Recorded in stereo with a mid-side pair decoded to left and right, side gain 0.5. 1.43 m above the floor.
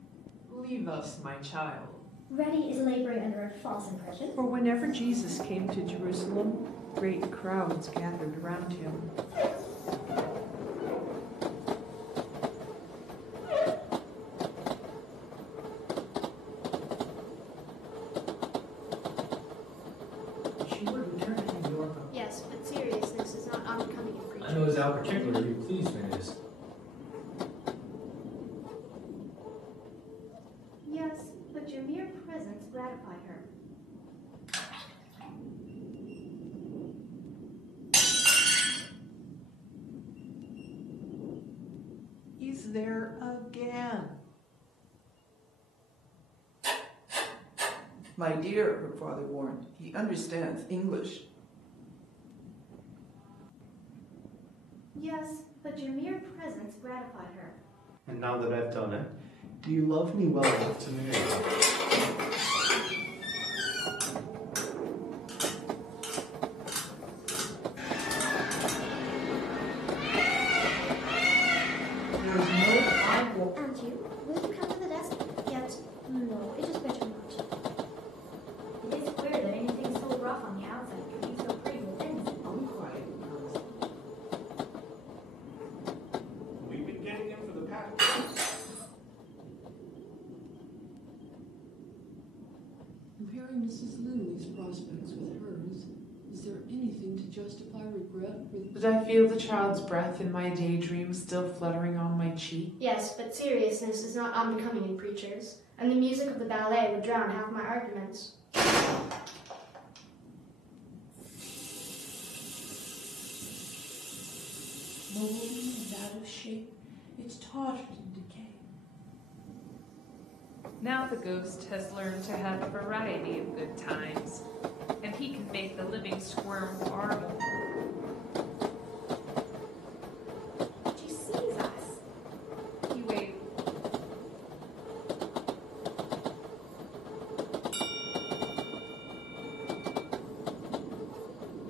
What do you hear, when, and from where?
0.5 s a woman speaking: 25° right, 1.3 m; by 2.0 s 15° left, 1.1 m
2.3 s a woman speaking: 65° left, 0.6 m
4.4 s a woman speaking: 10° right, 0.6 m
9.2 s a squeak: 60° left, 0.9 m
20.6 s a man speaking: 40° right, 1.5 m
22.1 s a woman speaking: 55° left, 0.6 m
24.4 s a man speaking: 55° right, 1.4 m
30.9 s a woman speaking: 60° right, 0.7 m
34.5 s a splash: 30° right, 1.7 m
37.9 s dishes clattering: 30° right, 1.8 m
42.4 s a woman speaking: 60° left, 0.6 m
46.6 s writing: 65° right, 1.0 m
48.2 s a woman speaking: 30° right, 0.8 m
55.0 s a woman speaking: 25° right, 1.0 m
58.1 s a man speaking: 65° right, 0.8 m
60.4 s a squeak: 50° left, 1.0 m
64.0 s cutlery clinking: 25° right, 1.8 m
67.8 s a bird: 40° left, 0.8 m
72.2 s a woman speaking: 40° right, 1.2 m
73.6 s a woman speaking: straight ahead, 0.8 m
78.8 s a woman speaking: 60° right, 1.4 m
82.4 s a woman speaking: 35° right, 1.0 m
86.6 s a man speaking: 30° right, 1.5 m
88.0 s breaking glass: 60° right, 1.6 m
93.2 s a woman speaking: 45° right, 0.9 m
98.8 s a woman speaking: straight ahead, 1.0 m
102.8 s a woman speaking: 70° right, 1.0 m
108.5 s a gunshot: 65° right, 0.8 m
111.1 s a running tap: 35° right, 1.7 m
115.1 s a woman speaking: 45° left, 0.8 m
120.8 s a woman speaking: 35° left, 0.6 m
127.4 s a guitar: 50° right, 1.4 m
131.0 s a woman speaking: 30° right, 0.7 m
137.7 s a bell: 30° right, 0.9 m